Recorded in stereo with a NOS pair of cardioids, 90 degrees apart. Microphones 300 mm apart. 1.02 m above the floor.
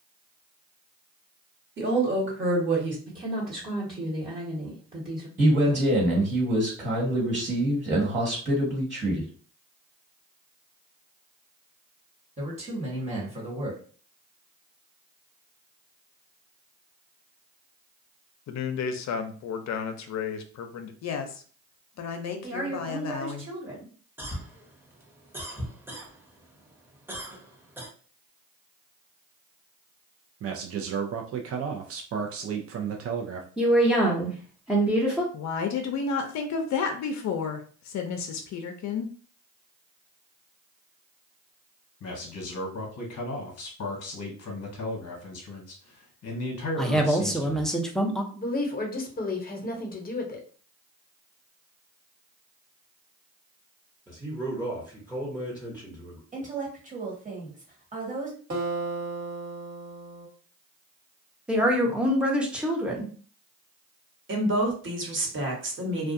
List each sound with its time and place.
1.8 s a woman speaking: 35° right, 1.4 m
3.1 s a woman speaking: 30° right, 1.3 m
5.4 s a man speaking: 25° right, 1.5 m
12.4 s a man speaking: 20° right, 1.5 m
18.5 s a man speaking: 60° left, 0.5 m
21.0 s a woman speaking: 60° left, 0.7 m
22.4 s a woman speaking: 30° right, 1.5 m
24.2 s a cough: 5° right, 1.0 m
30.4 s a man speaking: 50° right, 0.5 m
33.6 s a woman speaking: 5° right, 0.7 m
35.3 s a woman speaking: 60° left, 0.5 m
42.0 s a man speaking: 55° left, 1.0 m
46.8 s a man speaking: straight ahead, 0.6 m
48.3 s a woman speaking: 30° left, 0.8 m
54.1 s a man speaking: 5° right, 0.9 m
56.3 s a woman speaking: 25° right, 1.5 m
58.5 s a guitar: 50° right, 1.3 m
61.5 s a woman speaking: 5° right, 0.8 m
64.3 s a woman speaking: 40° right, 1.2 m